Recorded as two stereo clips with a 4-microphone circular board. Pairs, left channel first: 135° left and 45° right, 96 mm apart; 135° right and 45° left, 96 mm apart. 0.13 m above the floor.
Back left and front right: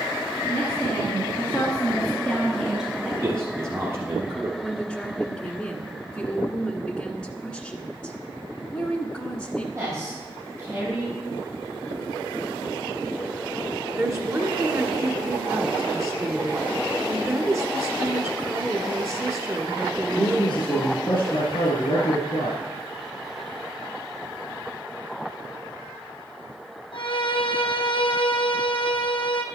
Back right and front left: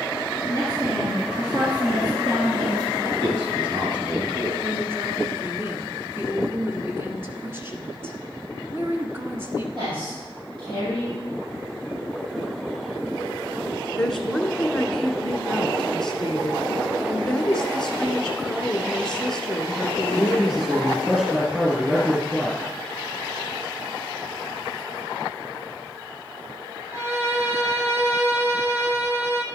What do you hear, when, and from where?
0.4 s a woman speaking: 75° left, 3 m; by 3.1 s 30° left, 2 m
3.2 s a man speaking: 15° left, 3.5 m
4.6 s a woman speaking: 70° left, 1.5 m
9.8 s a woman speaking: 15° left, 5.5 m
14.0 s a woman speaking: 55° right, 1.1 m
20.2 s a man speaking: 130° left, 2.5 m
26.9 s a violin: 115° left, 1.7 m